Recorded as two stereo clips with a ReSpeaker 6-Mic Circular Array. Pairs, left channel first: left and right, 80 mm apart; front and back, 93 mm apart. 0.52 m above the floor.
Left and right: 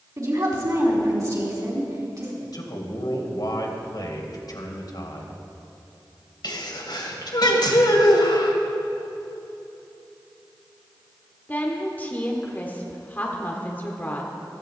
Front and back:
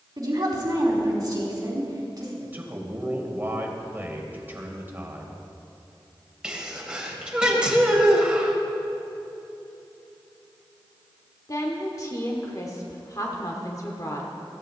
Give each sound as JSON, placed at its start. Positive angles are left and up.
{"t": 0.2, "sound": "a woman speaking", "azimuth_deg": -130, "distance_m": 4.0}
{"t": 2.4, "sound": "a man speaking", "azimuth_deg": 115, "distance_m": 2.0}
{"t": 6.4, "sound": "a sneeze", "azimuth_deg": 100, "distance_m": 2.5}
{"t": 11.5, "sound": "a woman speaking", "azimuth_deg": 30, "distance_m": 1.7}